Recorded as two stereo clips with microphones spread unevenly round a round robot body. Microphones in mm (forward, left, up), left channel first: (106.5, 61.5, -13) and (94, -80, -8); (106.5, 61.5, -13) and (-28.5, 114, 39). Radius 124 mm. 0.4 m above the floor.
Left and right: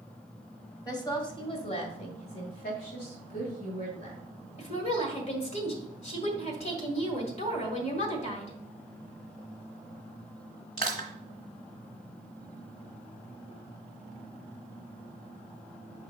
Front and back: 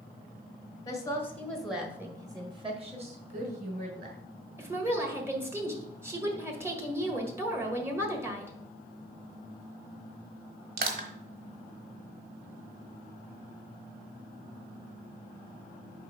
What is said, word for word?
Veslovsky was laughing, his infectious, good-humored laugh. If Marilla had been stingy, she wouldn't have taken you and Dora when your mother died.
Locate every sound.
0.8 s a woman speaking: 25° left, 2 m; by 4.2 s 130° left, 3 m
4.6 s a woman speaking: 75° left, 1.7 m
10.8 s crushing: 155° left, 1.2 m